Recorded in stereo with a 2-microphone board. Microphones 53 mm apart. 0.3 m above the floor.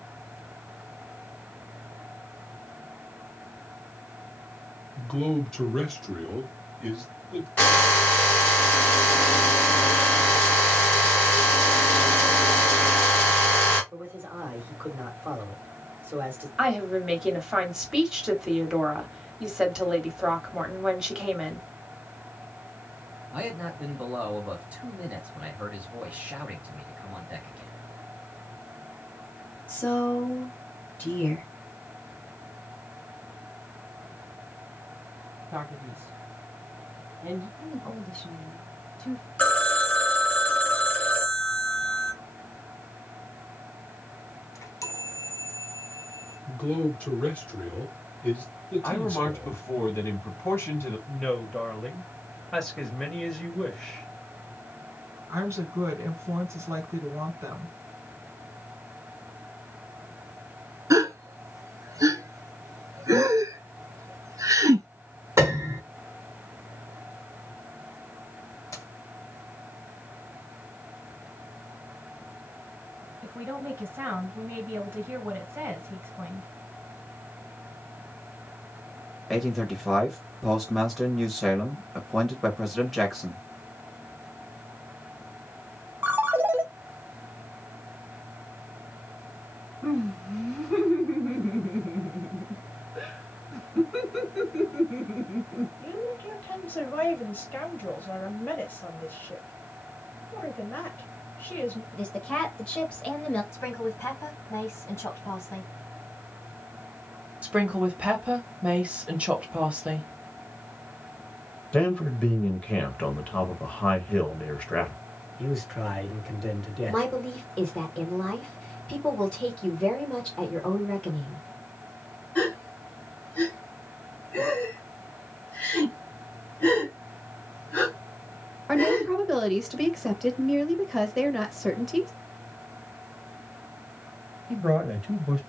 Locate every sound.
5.0 s a man speaking: 15° left (ahead or behind), 1.3 m; by 7.5 s 20° right (ahead or behind), 1.5 m
7.6 s a drill: 25° left (ahead or behind), 1.7 m
13.9 s a man speaking: 35° right (ahead or behind), 1.4 m
16.6 s a woman speaking: 10° right (ahead or behind), 1.3 m
23.3 s a man speaking: 25° right (ahead or behind), 1.6 m
29.7 s a woman speaking: 30° left (ahead or behind), 2 m
35.5 s a man speaking: 40° right (ahead or behind), 1.9 m
37.6 s a woman speaking: 15° left (ahead or behind), 1.0 m
39.4 s a phone ringing: 25° left (ahead or behind), 0.9 m
44.5 s a chime: 70° left (ahead or behind), 0.9 m
46.5 s a man speaking: 20° left (ahead or behind), 1.6 m
48.8 s a man speaking: 40° left (ahead or behind), 1.8 m
51.1 s a woman speaking: centre (ahead or behind), 1.0 m
55.3 s a woman speaking: 50° right (ahead or behind), 1.5 m
60.9 s a gasp: 75° right (ahead or behind), 0.5 m
65.4 s a piano: 55° right (ahead or behind), 1.0 m
68.7 s keys jangling: 60° left (ahead or behind), 1.7 m
73.2 s a woman speaking: 40° right (ahead or behind), 1.9 m
79.3 s a man speaking: 5° right (ahead or behind), 0.9 m
86.0 s a ringtone: 35° right (ahead or behind), 0.6 m
89.8 s laughter: centre (ahead or behind), 1.6 m
95.8 s a woman speaking: 30° left (ahead or behind), 1.5 m
101.9 s a woman speaking: 20° left (ahead or behind), 1.1 m
103.5 s a woman speaking: 50° left (ahead or behind), 2 m
107.4 s a woman speaking: 25° right (ahead or behind), 1.0 m
111.7 s a man speaking: 20° left (ahead or behind), 0.9 m
115.4 s a man speaking: centre (ahead or behind), 1.3 m
116.9 s a woman speaking: 10° left (ahead or behind), 1.2 m
122.3 s a gasp: 25° left (ahead or behind), 1.3 m
128.7 s a woman speaking: 5° right (ahead or behind), 0.9 m
134.5 s a man speaking: 15° right (ahead or behind), 1.3 m